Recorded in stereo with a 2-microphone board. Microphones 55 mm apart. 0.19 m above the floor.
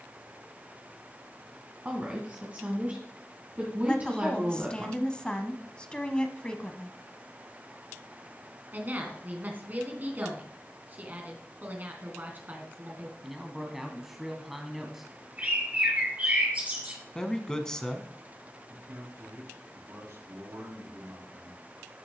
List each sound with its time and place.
1.9 s a woman speaking: 30° right (ahead or behind), 1.8 m
3.9 s a woman speaking: 15° left (ahead or behind), 1.1 m
8.7 s a woman speaking: 35° right (ahead or behind), 2 m
13.2 s a man speaking: 5° right (ahead or behind), 1.2 m
15.4 s a bird: 30° right (ahead or behind), 3.5 m
17.1 s a man speaking: 10° left (ahead or behind), 1.3 m
18.7 s a man speaking: 70° right (ahead or behind), 6 m